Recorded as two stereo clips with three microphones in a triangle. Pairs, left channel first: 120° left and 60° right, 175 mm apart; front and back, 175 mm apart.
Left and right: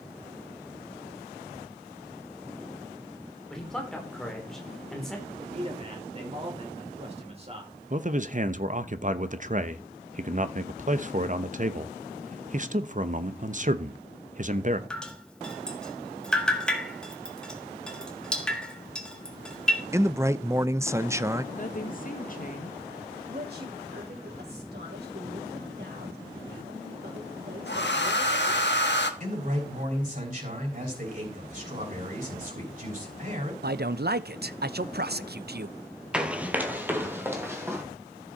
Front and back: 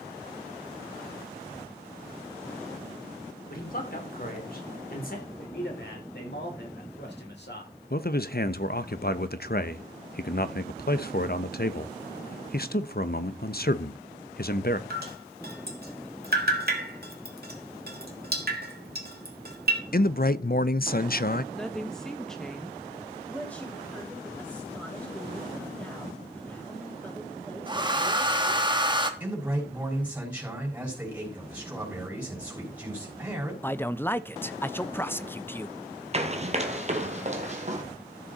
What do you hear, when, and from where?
3.5 s a man speaking: 30° left, 3.5 m
5.3 s a man speaking: 5° right, 4.5 m
7.9 s a man speaking: 20° right, 0.9 m
14.9 s dripping: 155° right, 2.5 m
19.9 s a man speaking: 10° left, 0.5 m
21.5 s a woman speaking: 85° left, 1.9 m
23.3 s a woman speaking: 85° right, 5 m
27.7 s a hair dryer: 115° left, 1.4 m
29.2 s a man speaking: 100° right, 5.5 m
33.6 s a man speaking: 75° right, 0.6 m
36.1 s running footsteps: 145° right, 1.5 m; by 37.8 s 135° right, 3 m